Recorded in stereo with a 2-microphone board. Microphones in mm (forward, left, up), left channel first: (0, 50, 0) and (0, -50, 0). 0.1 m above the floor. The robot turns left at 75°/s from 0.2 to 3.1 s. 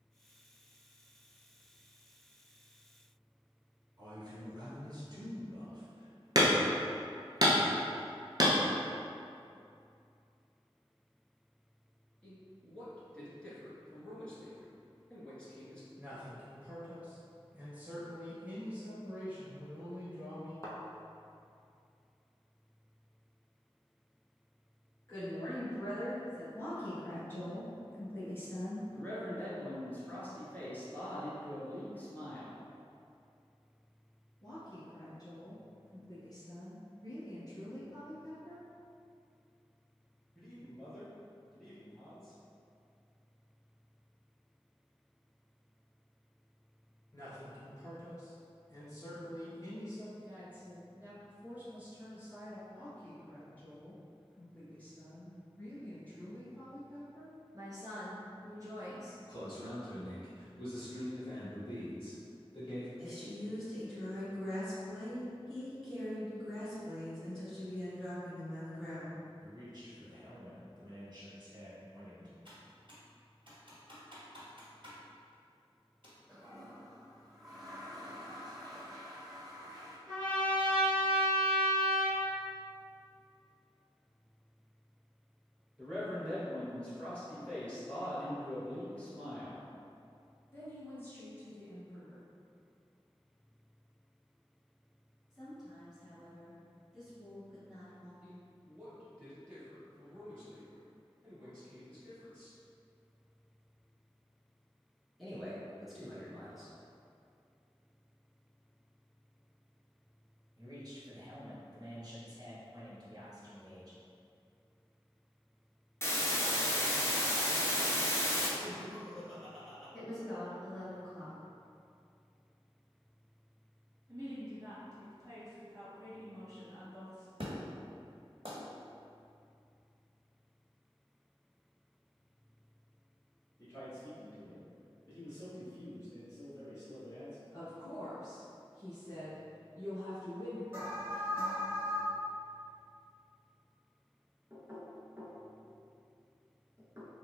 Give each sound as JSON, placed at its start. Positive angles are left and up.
{"t": 4.0, "sound": "a man speaking", "side_deg": -45, "distance_m": 1.6}
{"t": 6.3, "sound": "hammering", "side_deg": -45, "distance_m": 0.6}
{"t": 12.2, "sound": "a man speaking", "side_deg": 10, "distance_m": 1.1}
{"t": 16.0, "sound": "a man speaking", "side_deg": -15, "distance_m": 1.4}
{"t": 20.6, "sound": "a thud", "side_deg": 35, "distance_m": 0.7}
{"t": 25.1, "sound": "a woman speaking", "side_deg": 30, "distance_m": 1.9}
{"t": 26.6, "sound": "a woman speaking", "side_deg": 25, "distance_m": 1.2}
{"t": 28.9, "sound": "a man speaking", "side_deg": 20, "distance_m": 1.1}
{"t": 34.4, "sound": "a woman speaking", "side_deg": 40, "distance_m": 1.6}
{"t": 40.4, "sound": "a man speaking", "side_deg": 5, "distance_m": 1.5}
{"t": 47.1, "sound": "a man speaking", "side_deg": 35, "distance_m": 1.4}
{"t": 50.2, "sound": "a woman speaking", "side_deg": -15, "distance_m": 1.1}
{"t": 52.7, "sound": "a woman speaking", "side_deg": 15, "distance_m": 1.3}
{"t": 57.5, "sound": "a woman speaking", "side_deg": -35, "distance_m": 1.4}
{"t": 59.3, "sound": "a man speaking", "side_deg": 40, "distance_m": 1.9}
{"t": 63.0, "sound": "a woman speaking", "side_deg": 0, "distance_m": 1.5}
{"t": 69.4, "sound": "a man speaking", "side_deg": -40, "distance_m": 2.0}
{"t": 72.5, "sound": "typing on a keyboard", "side_deg": -55, "distance_m": 1.3}
{"t": 76.3, "sound": "a toilet flushing", "side_deg": 0, "distance_m": 0.9}
{"t": 80.1, "sound": "a trumpet", "side_deg": -30, "distance_m": 1.6}
{"t": 85.8, "sound": "a man speaking", "side_deg": 15, "distance_m": 1.6}
{"t": 90.5, "sound": "a woman speaking", "side_deg": 20, "distance_m": 1.1}
{"t": 95.3, "sound": "a woman speaking", "side_deg": 5, "distance_m": 1.7}
{"t": 98.2, "sound": "a man speaking", "side_deg": -15, "distance_m": 2.0}
{"t": 105.2, "sound": "a man speaking", "side_deg": 0, "distance_m": 1.2}
{"t": 110.6, "sound": "a man speaking", "side_deg": -40, "distance_m": 1.6}
{"t": 116.0, "sound": "a hiss", "side_deg": 25, "distance_m": 0.5}
{"t": 118.6, "sound": "laughter", "side_deg": 5, "distance_m": 1.1}
{"t": 119.9, "sound": "a woman speaking", "side_deg": 0, "distance_m": 1.4}
{"t": 124.1, "sound": "a woman speaking", "side_deg": -35, "distance_m": 1.7}
{"t": 127.4, "sound": "an explosion", "side_deg": -70, "distance_m": 1.1}
{"t": 133.6, "sound": "a man speaking", "side_deg": 30, "distance_m": 1.4}
{"t": 137.5, "sound": "a woman speaking", "side_deg": 35, "distance_m": 1.7}
{"t": 140.7, "sound": "an alarm", "side_deg": -20, "distance_m": 1.5}
{"t": 144.5, "sound": "knocking", "side_deg": -30, "distance_m": 0.9}